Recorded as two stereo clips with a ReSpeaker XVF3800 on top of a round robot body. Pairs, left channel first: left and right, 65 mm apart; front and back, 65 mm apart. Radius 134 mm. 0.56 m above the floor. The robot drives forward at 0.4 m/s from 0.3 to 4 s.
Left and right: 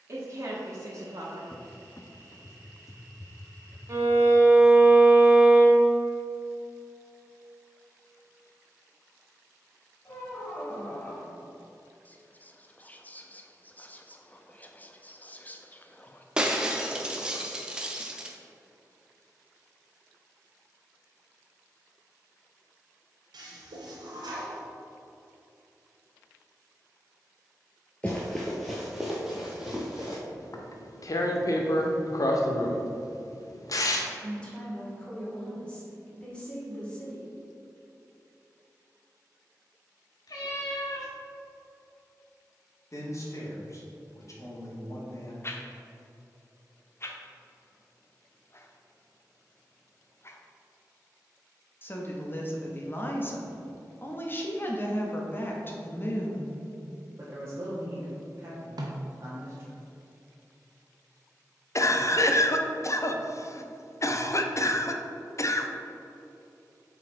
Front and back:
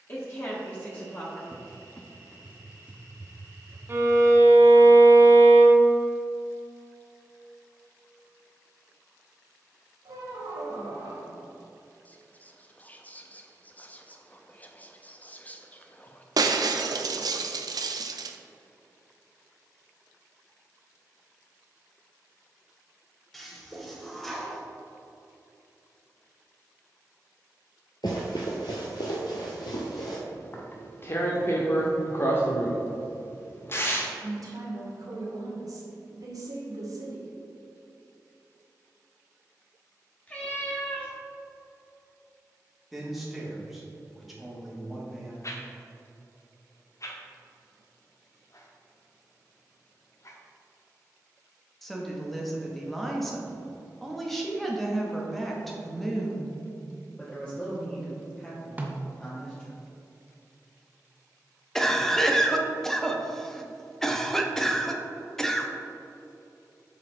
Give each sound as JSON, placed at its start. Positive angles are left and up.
{"t": 0.1, "sound": "a woman speaking", "azimuth_deg": -45, "distance_m": 1.5}
{"t": 1.5, "sound": "a cupboard door", "azimuth_deg": 50, "distance_m": 0.8}
{"t": 3.9, "sound": "a violin", "azimuth_deg": -125, "distance_m": 1.0}
{"t": 10.1, "sound": "a squeak", "azimuth_deg": 155, "distance_m": 1.0}
{"t": 12.1, "sound": "whispering", "azimuth_deg": 45, "distance_m": 0.6}
{"t": 16.4, "sound": "breaking glass", "azimuth_deg": -165, "distance_m": 0.6}
{"t": 23.3, "sound": "a toilet flushing", "azimuth_deg": -85, "distance_m": 0.9}
{"t": 28.0, "sound": "running footsteps", "azimuth_deg": 30, "distance_m": 0.5}
{"t": 30.4, "sound": "tearing paper", "azimuth_deg": 55, "distance_m": 0.7}
{"t": 34.2, "sound": "a woman speaking", "azimuth_deg": 165, "distance_m": 1.8}
{"t": 40.3, "sound": "a cat meowing", "azimuth_deg": 70, "distance_m": 1.7}
{"t": 42.9, "sound": "a man speaking", "azimuth_deg": 90, "distance_m": 1.9}
{"t": 45.4, "sound": "a whoosh", "azimuth_deg": 40, "distance_m": 0.8}
{"t": 51.8, "sound": "a woman speaking", "azimuth_deg": 85, "distance_m": 1.2}
{"t": 57.2, "sound": "a man speaking", "azimuth_deg": -65, "distance_m": 1.4}
{"t": 58.8, "sound": "a snare drum", "azimuth_deg": -115, "distance_m": 0.5}
{"t": 61.8, "sound": "a cough", "azimuth_deg": 80, "distance_m": 0.8}